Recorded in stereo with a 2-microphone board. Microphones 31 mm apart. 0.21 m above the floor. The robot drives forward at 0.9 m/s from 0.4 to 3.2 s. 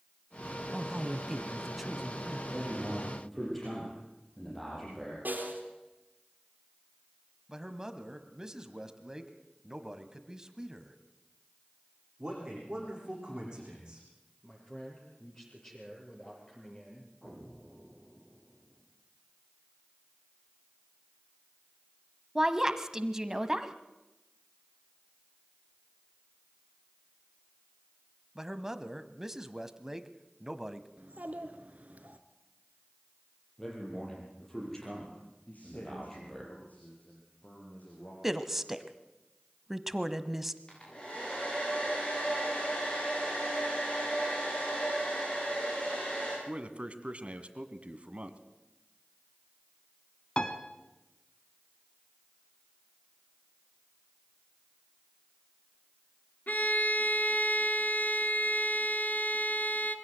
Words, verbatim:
让他为必然和成就。为什么fruit come in the mouth of prayer? But her mother, Missus Westlake, nobody could be sweeter. What a wonderful coincidence. My friend reached the chair without coming in. Why, yes, didn't you know that? But her mother, Missus Westlake, nobody... Every morning, the fruits come. In the mouth of prayer. Fiddlestick, retorted Miss... You are the first person I have spoken to for months.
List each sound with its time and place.
0.7 s a man speaking: 5° right (ahead or behind), 1.0 m; by 2.4 s centre (ahead or behind), 2 m
2.5 s a man speaking: 5° left (ahead or behind), 8 m
5.2 s a snare drum: 70° right (ahead or behind), 3.5 m
7.5 s a man speaking: 20° right (ahead or behind), 1.4 m
12.2 s a man speaking: 20° right (ahead or behind), 10 m
14.4 s a man speaking: 25° left (ahead or behind), 4.5 m
17.2 s an explosion: 15° left (ahead or behind), 9.5 m
22.4 s a woman speaking: 15° right (ahead or behind), 1.0 m
28.4 s a man speaking: 10° right (ahead or behind), 1.0 m
31.0 s a child speaking: 60° right (ahead or behind), 1.9 m
33.6 s a man speaking: 15° left (ahead or behind), 7.5 m
35.5 s a man speaking: 60° left (ahead or behind), 5 m
38.2 s a woman speaking: 10° right (ahead or behind), 1.0 m
40.7 s a hair dryer: 40° left (ahead or behind), 10 m
46.5 s a man speaking: 45° right (ahead or behind), 1.5 m
50.4 s a piano: 35° left (ahead or behind), 1.4 m
56.5 s a violin: 70° left (ahead or behind), 1.2 m